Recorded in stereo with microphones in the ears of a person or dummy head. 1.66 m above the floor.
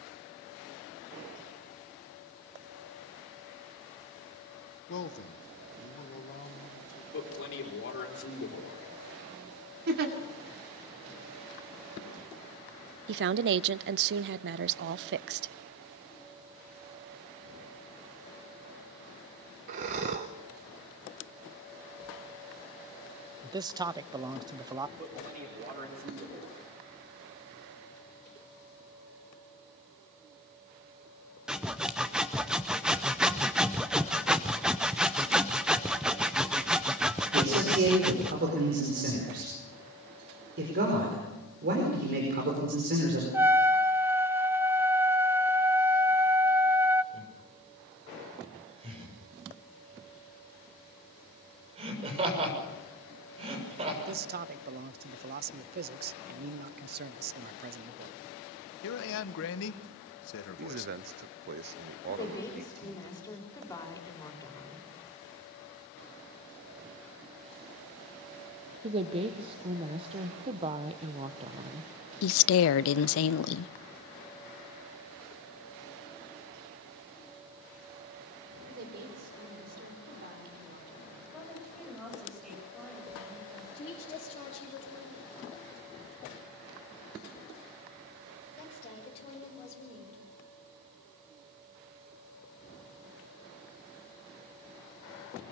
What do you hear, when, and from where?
4.9 s a man speaking: 55° left (ahead or behind), 1.2 m; by 7.0 s 40° left (ahead or behind), 2.5 m
7.1 s a man speaking: 60° left (ahead or behind), 5 m
9.9 s a giggle: 50° right (ahead or behind), 2 m
13.1 s a woman speaking: 60° right (ahead or behind), 0.5 m
19.7 s breathing: 25° right (ahead or behind), 0.8 m
23.4 s a man speaking: 20° right (ahead or behind), 0.5 m
25.0 s a man speaking: 40° right (ahead or behind), 5 m
31.5 s sawing: 5° right (ahead or behind), 0.7 m
37.3 s a man speaking: 50° right (ahead or behind), 5.5 m
43.3 s a trumpet: 15° right (ahead or behind), 0.7 m
47.1 s laughter: 35° right (ahead or behind), 7 m
54.0 s a man speaking: 45° right (ahead or behind), 0.8 m
58.8 s a man speaking: 65° left (ahead or behind), 1.2 m
60.6 s a man speaking: 45° right (ahead or behind), 0.8 m
62.1 s a woman speaking: 15° left (ahead or behind), 3.5 m
68.8 s a woman speaking: 30° right (ahead or behind), 1.1 m
72.2 s a woman speaking: 70° left (ahead or behind), 0.6 m
78.7 s a woman speaking: 55° right (ahead or behind), 6 m
81.3 s a woman speaking: centre (ahead or behind), 9.5 m
83.8 s a woman speaking: 30° left (ahead or behind), 3.5 m
88.5 s a woman speaking: 35° left (ahead or behind), 6.5 m